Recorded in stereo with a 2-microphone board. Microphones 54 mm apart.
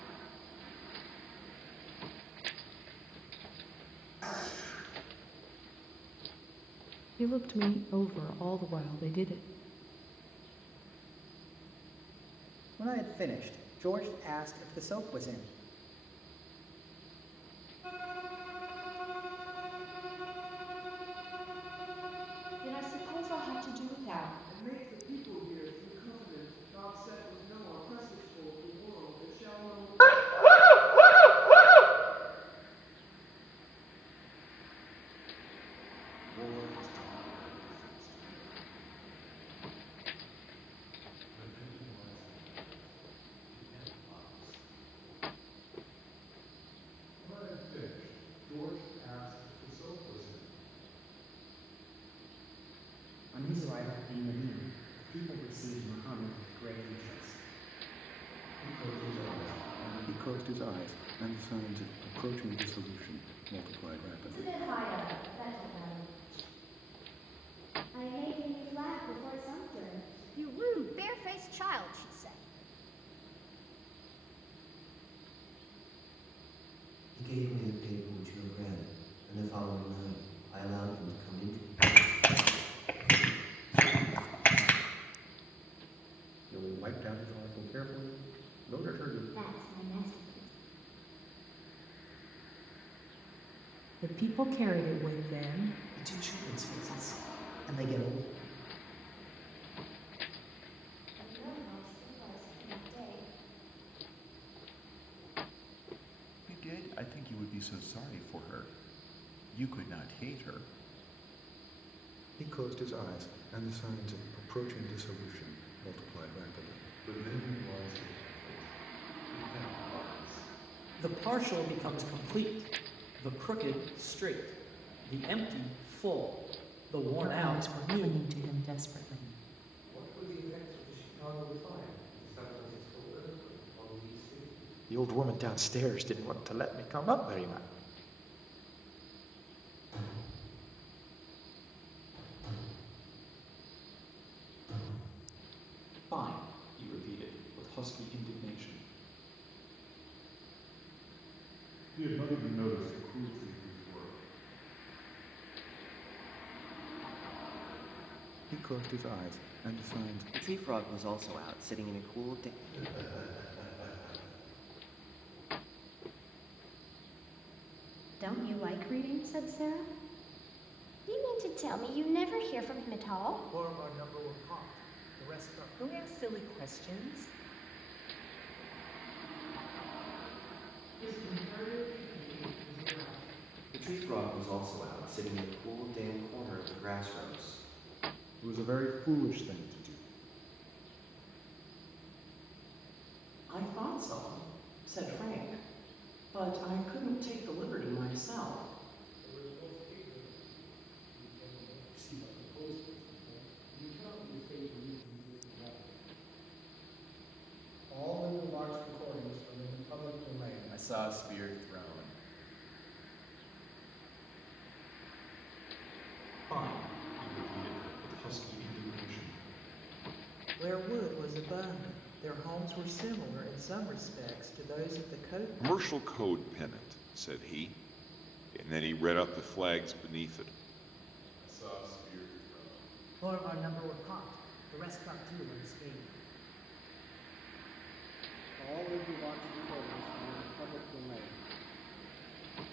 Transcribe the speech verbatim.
He looked me over all the while they did it. When I had finished, George asked if the soap was in. Then I suppose I'll have to do without. And make the people here through covenant God set with Noah, presageful of the world that shall know. On his arrival in Medina, the people received Muhammad with great interest. He closed his eyes, and, he closed his eyes, and the signs of approaching dissolution multiplied rapidly. Isn't it high up? That don't matter much. I made the new flag for Fort Sumter. You rude, barefaced child, she said. He gave me the paper which you have read, and the following night I allowed him to come into it. You'll wipe down his rifle carefully. Don't hurt you. That's my masterpiece. The people carried it with them. The two children's faces, and they get old. You know how I supervised him that day. You did? I think you would be so sorry for her. You could not hate her. He closed his eyes, and the signs of approaching dissolution multiplied rapidly. But then there was the conflict. Repent, fathers. The partial becomes complete, the crooked straight, the empty full, the worn Her out eyes were clinging to him desperately. What were the effects of the Chicago fire and the San Francisco earthquake on these cities? The old woman downstairs didn't want to let me come up very much. Fine, he repeated, with husky indignation. He had not even noticed the cruelty of his work. He closed his eyes, and the signs... The tree frog was also out, sitting in a cool... Da- Don't you like reading? Said Sarah. You mean to tell me you never hear from him at all? Or our number one hot. The rest are... Don't ask silly questions. His comparative confusion was aroused. The tree frog was also out, sitting in a cool, damp corner of the grass rows. It was a very foolish thing to do. I thought so, said Frank, but I couldn't take the liberty myself. They were the most ignorant of people. You can see by the posters, you know, and you cannot be afraid to read them with your mother. All legal large recordings are in the public domain. I saw a spear thrown. Fine, he repeated, with husky indignation. Where wood was abundant, their homes were similar in some respects to those of the code. Commercial code pennant, said he, and then he read out the flags beneath it. I saw a spear thrown. Four of our number were caught. The rest got through unscathed. All legal large recordings are in the public domain.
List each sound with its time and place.
4.2 s a gunshot: 15° left (ahead or behind), 1.1 m
7.2 s a woman speaking: 35° left (ahead or behind), 0.5 m
12.8 s a man speaking: 50° right (ahead or behind), 0.9 m
17.8 s a violin: 25° right (ahead or behind), 1.4 m
22.6 s a woman speaking: 10° left (ahead or behind), 3.5 m
24.5 s a woman speaking: 70° right (ahead or behind), 3 m
30.0 s a scream: 55° left (ahead or behind), 0.6 m
36.2 s a man speaking: 80° right, 2.5 m
41.3 s a man speaking: 35° right (ahead or behind), 6.5 m
47.2 s a man speaking: 60° right (ahead or behind), 4.5 m
53.3 s a man speaking: 45° right (ahead or behind), 1.7 m
58.6 s a man speaking: 80° right, 6 m
60.1 s a man speaking: 40° right (ahead or behind), 0.8 m
64.2 s a woman speaking: 60° right (ahead or behind), 7.5 m
67.9 s a woman speaking: 50° right (ahead or behind), 3.5 m
70.4 s a woman speaking: 55° right (ahead or behind), 0.7 m
77.2 s a man speaking: 90° right, 5 m
81.8 s a pop: 30° left (ahead or behind), 0.8 m
86.5 s a man speaking: 60° right (ahead or behind), 1.8 m
89.3 s a woman speaking: 50° right (ahead or behind), 3.5 m
94.0 s a woman speaking: 80° right, 1.2 m
96.0 s a man speaking: centre (ahead or behind), 2.5 m
101.2 s a woman speaking: 55° right (ahead or behind), 6.5 m
106.5 s a man speaking: 35° left (ahead or behind), 0.7 m
112.4 s a man speaking: 5° right (ahead or behind), 1.3 m
117.0 s a man speaking: 40° right (ahead or behind), 4 m
121.0 s a man speaking: 80° right, 1.6 m
127.2 s a woman speaking: 15° right (ahead or behind), 1.1 m
129.9 s a man speaking: 60° right (ahead or behind), 7 m
134.9 s a man speaking: centre (ahead or behind), 0.7 m
139.9 s a cupboard door: 70° right (ahead or behind), 6 m
146.1 s a woman speaking: 10° left (ahead or behind), 3.5 m
152.0 s a man speaking: 85° right, 1.9 m
158.5 s a man speaking: 55° right (ahead or behind), 0.5 m
160.3 s a man speaking: 20° right (ahead or behind), 0.7 m
162.6 s laughter: 65° right (ahead or behind), 7 m
168.2 s a woman speaking: 40° right (ahead or behind), 1.3 m
171.1 s a woman speaking: 20° left (ahead or behind), 1.0 m
173.5 s a man speaking: 55° right (ahead or behind), 1.4 m
175.8 s a woman speaking: 10° left (ahead or behind), 1.0 m
181.0 s a woman speaking: 5° right (ahead or behind), 5.5 m
183.7 s a man speaking: 30° right (ahead or behind), 1.9 m
188.4 s a man speaking: 50° right (ahead or behind), 0.8 m
193.5 s a woman speaking: 30° right (ahead or behind), 3.5 m
199.2 s a man speaking: 60° right (ahead or behind), 6 m
201.9 s a man speaking: 15° right (ahead or behind), 4.5 m
207.9 s a man speaking: 85° right, 5 m
210.7 s a man speaking: 45° right (ahead or behind), 1.4 m
216.5 s a woman speaking: 15° right (ahead or behind), 4 m
220.6 s a woman speaking: 60° right (ahead or behind), 1.5 m
225.6 s a man speaking: 10° right (ahead or behind), 0.5 m
231.4 s a man speaking: 10° right (ahead or behind), 4 m
233.2 s a man speaking: 75° right (ahead or behind), 1.3 m
238.6 s a man speaking: 30° right (ahead or behind), 0.9 m